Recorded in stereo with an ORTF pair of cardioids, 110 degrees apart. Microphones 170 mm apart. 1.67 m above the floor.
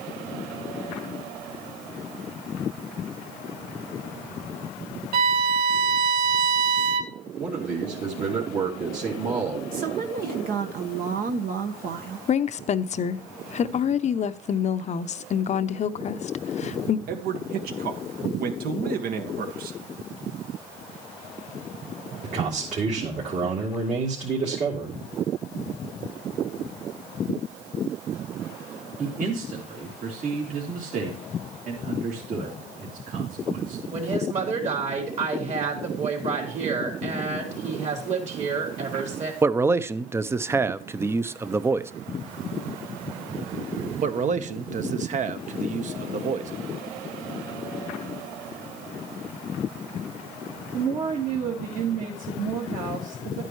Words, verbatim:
One of these has been at work in Saint Malo. So when they had gone a long, long while, Frank Spencer had already left the mill house and gone to Hillcrest when Edward Hitchcock went to live in Amherst. The constitution of the corona remains to be discovered. He instantly perceived his mistake and understood its consequences. When his mother died, I had the boy brought here, and he has lived here ever since. What relation does this have to the use of the voice? What relation does this have to the use of the voice? The more I knew of the inmates of Morehouse, the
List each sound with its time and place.
5.1 s a violin: 60° right, 0.9 m
7.4 s a man speaking: 50° right, 3 m
9.7 s a woman speaking: 60° right, 1.4 m
12.3 s a woman speaking: 45° left, 0.7 m
17.1 s a man speaking: 65° right, 1.7 m
22.2 s a man speaking: 50° right, 3 m
29.0 s a man speaking: 55° right, 3 m
33.9 s a woman speaking: 45° right, 4 m
39.4 s a man speaking: 15° right, 0.6 m
44.0 s a man speaking: 45° right, 1.1 m
50.7 s a woman speaking: 50° right, 2.5 m